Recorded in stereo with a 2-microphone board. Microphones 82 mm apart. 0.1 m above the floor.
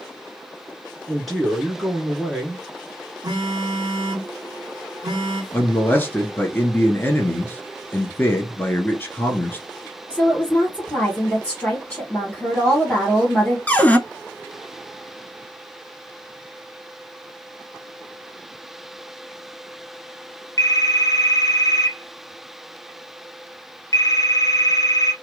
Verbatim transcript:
Oh dear, you're going away. Unmolested by Indian enemies and fed by a rich commerce. So it was not surprising that Striped Chipmunk heard all about Old Mother...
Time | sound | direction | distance
1.1 | a man speaking | centre (ahead or behind) | 1.5 m
3.2 | a phone buzzing | 50° right (ahead or behind) | 1.4 m
5.5 | a man speaking | 25° left (ahead or behind) | 1.1 m
10.1 | a woman speaking | 15° left (ahead or behind) | 2.5 m
13.7 | a cupboard door | 20° left (ahead or behind) | 0.6 m
20.6 | a phone ringing | 45° left (ahead or behind) | 1.6 m